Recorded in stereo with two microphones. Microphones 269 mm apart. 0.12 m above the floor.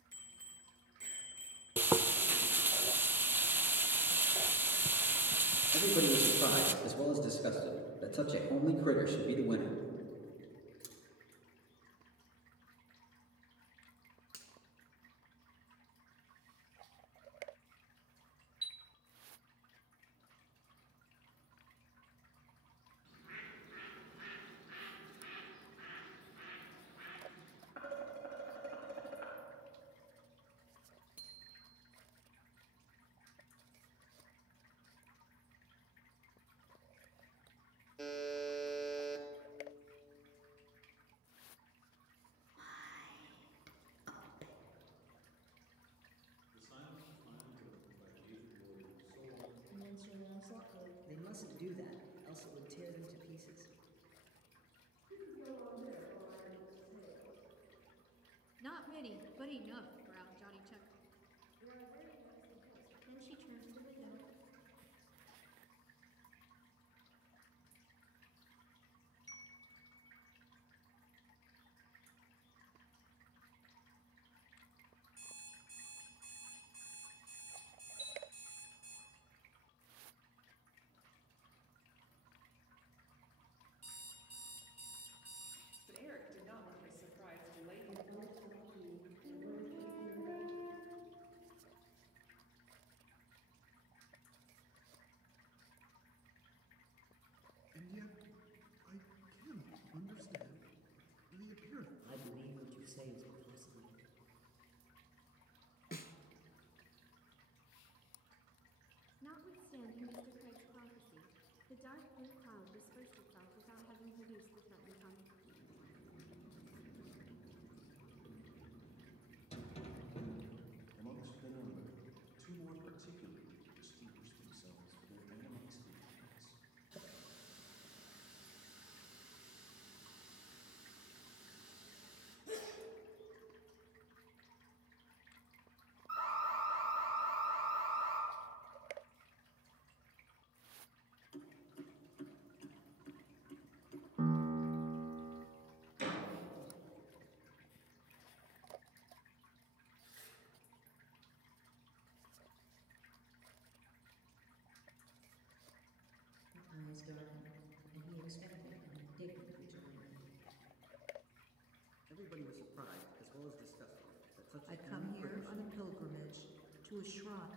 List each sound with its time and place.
0.1 s a bicycle bell: 45° right (ahead or behind), 3.5 m; by 1.7 s 75° right (ahead or behind), 4.5 m
1.8 s frying: 10° right (ahead or behind), 0.5 m
5.7 s a man speaking: 20° left (ahead or behind), 2.5 m
10.8 s scissors: 15° right (ahead or behind), 2.5 m
14.3 s a finger snap: 10° left (ahead or behind), 1.7 m
18.6 s a chime: 60° left (ahead or behind), 0.6 m
23.1 s a bird: 85° right, 4 m
27.8 s dishes clattering: 45° right (ahead or behind), 5.5 m
31.2 s a bicycle bell: 5° right (ahead or behind), 2 m
38.0 s a buzzer: centre (ahead or behind), 1.8 m
42.6 s whispering: 45° right (ahead or behind), 1.6 m
46.5 s a man speaking: 65° right (ahead or behind), 5 m
49.7 s a woman speaking: 15° right (ahead or behind), 2 m
51.1 s a man speaking: 35° right (ahead or behind), 1.9 m
55.1 s a woman speaking: 80° right, 5.5 m
58.6 s a woman speaking: centre (ahead or behind), 1.1 m
61.6 s a woman speaking: 75° right (ahead or behind), 3.5 m
63.1 s a woman speaking: 25° right (ahead or behind), 1.5 m
69.3 s a chime: 60° left (ahead or behind), 0.8 m
75.2 s an alarm clock: 65° right (ahead or behind), 6 m
78.0 s a chime: 60° right (ahead or behind), 3.5 m
83.8 s an alarm clock: 70° right (ahead or behind), 2.5 m
85.9 s a woman speaking: centre (ahead or behind), 3 m
87.9 s a woman speaking: 35° right (ahead or behind), 3.5 m
89.2 s a flute: 25° right (ahead or behind), 4 m
97.7 s a man speaking: 15° right (ahead or behind), 1.4 m
102.0 s a man speaking: 30° right (ahead or behind), 2 m
105.9 s a snare drum: 35° left (ahead or behind), 0.7 m
109.2 s a woman speaking: 5° left (ahead or behind), 1.1 m
115.4 s a sliding door: 25° left (ahead or behind), 1.2 m
121.0 s a man speaking: 15° left (ahead or behind), 4 m
126.9 s a running tap: 5° right (ahead or behind), 3 m
132.5 s a sneeze: 30° left (ahead or behind), 2 m
136.1 s an alarm: 75° right (ahead or behind), 5.5 m
141.3 s keys jangling: 30° left (ahead or behind), 1.1 m
144.2 s a piano: 30° right (ahead or behind), 0.7 m
146.0 s a door slam: 35° right (ahead or behind), 5.5 m
150.0 s tearing paper: 50° right (ahead or behind), 4 m
156.5 s a woman speaking: 55° right (ahead or behind), 2.5 m
162.1 s a man speaking: 10° right (ahead or behind), 1.1 m
164.7 s a woman speaking: 10° right (ahead or behind), 1.1 m